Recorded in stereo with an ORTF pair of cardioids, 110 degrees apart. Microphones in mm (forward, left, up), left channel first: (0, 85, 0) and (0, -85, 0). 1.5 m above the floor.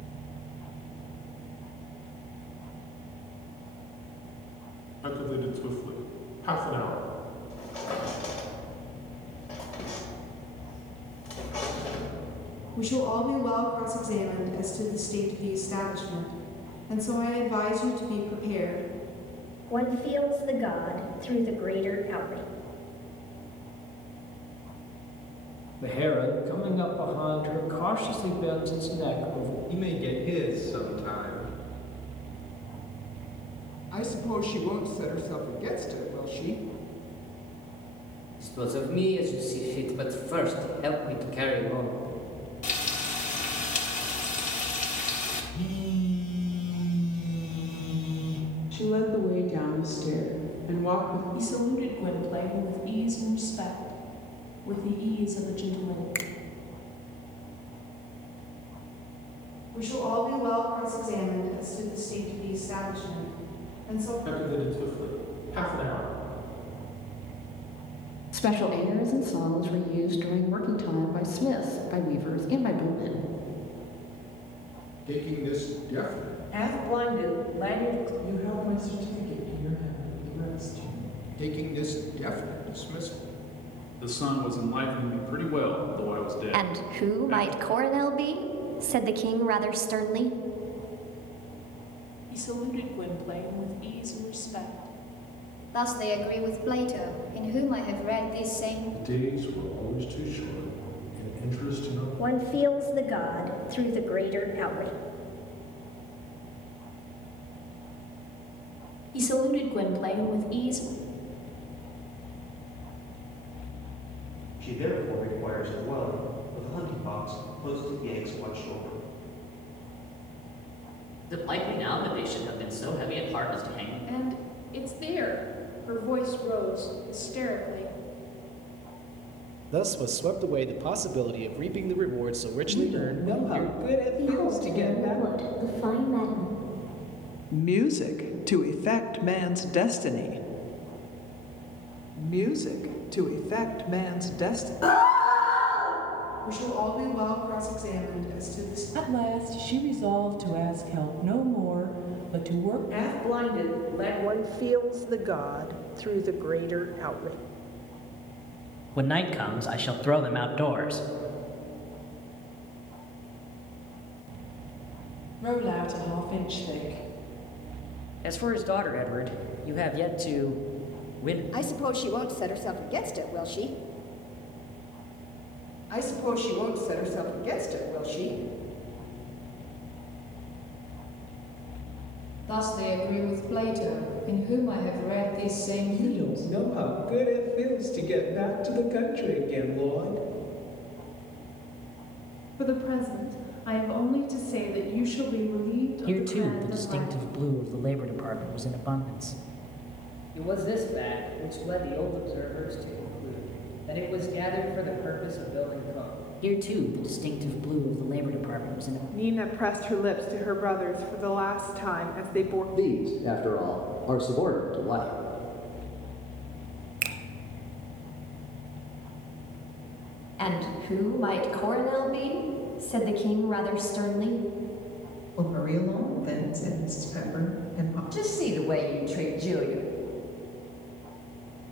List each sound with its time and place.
5.0 s a man speaking: 40° left, 2.5 m
7.5 s a squeak: 40° left, 1.9 m
12.8 s a woman speaking: 35° left, 2.5 m
19.7 s a woman speaking: 45° left, 2 m
25.8 s a man speaking: 30° left, 1.9 m
29.7 s a man speaking: 55° left, 2.5 m
33.9 s a woman speaking: 30° left, 1.6 m
38.4 s a man speaking: 65° left, 1.9 m
42.6 s frying: 50° left, 1.2 m
45.5 s a phone buzzing: 55° left, 1.7 m
48.7 s a woman speaking: 40° left, 1.0 m
51.3 s a woman speaking: 45° left, 3 m
56.1 s a finger snap: 15° left, 0.5 m
59.7 s a woman speaking: 55° left, 2.5 m
64.2 s a man speaking: 70° left, 3 m
68.3 s a woman speaking: 70° left, 1.0 m
75.1 s a man speaking: 35° left, 2.5 m
76.5 s a woman speaking: 50° left, 3 m
78.2 s a woman speaking: 60° left, 2.5 m
81.4 s a man speaking: 30° left, 1.9 m
84.0 s a man speaking: 50° left, 1.6 m
86.5 s a woman speaking: 65° right, 0.7 m
92.3 s a woman speaking: 50° left, 1.2 m
95.7 s a woman speaking: 55° left, 1.2 m
98.9 s a man speaking: 40° left, 3 m
102.2 s a woman speaking: 60° left, 1.1 m
109.1 s a woman speaking: 55° left, 1.8 m
114.6 s a man speaking: 40° left, 2 m
121.3 s a man speaking: 60° left, 2.5 m
124.1 s a woman speaking: 50° left, 1.1 m
129.7 s a man speaking: 40° right, 0.5 m
132.7 s a woman speaking: 50° left, 1.4 m
134.2 s a woman speaking: 45° left, 1.5 m
137.5 s a woman speaking: 50° left, 0.6 m
142.2 s a woman speaking: 25° left, 0.8 m
144.8 s a scream: 55° left, 2.5 m
146.4 s a woman speaking: 70° left, 2 m
148.9 s a woman speaking: 60° right, 0.6 m
152.9 s a woman speaking: 70° left, 2.5 m
154.2 s a woman speaking: 20° right, 0.5 m
159.0 s a man speaking: 5° left, 0.9 m
165.4 s a woman speaking: 35° left, 3 m
168.2 s a man speaking: 55° left, 0.7 m
171.5 s a woman speaking: 30° left, 0.7 m
175.9 s a woman speaking: 40° left, 2 m
182.5 s a woman speaking: 35° left, 3 m
185.9 s a woman speaking: 60° left, 2.5 m
192.6 s a woman speaking: 40° left, 3 m
196.1 s a man speaking: 5° left, 0.7 m
200.3 s a man speaking: 35° left, 2.5 m
206.4 s a man speaking: 60° left, 1.2 m
209.1 s a woman speaking: 10° left, 0.5 m
212.8 s a man speaking: 30° left, 0.7 m
217.0 s a finger snap: 60° right, 0.6 m
220.4 s a woman speaking: 35° left, 1.7 m
225.4 s a woman speaking: 55° left, 3 m
228.1 s a woman speaking: 25° left, 1.2 m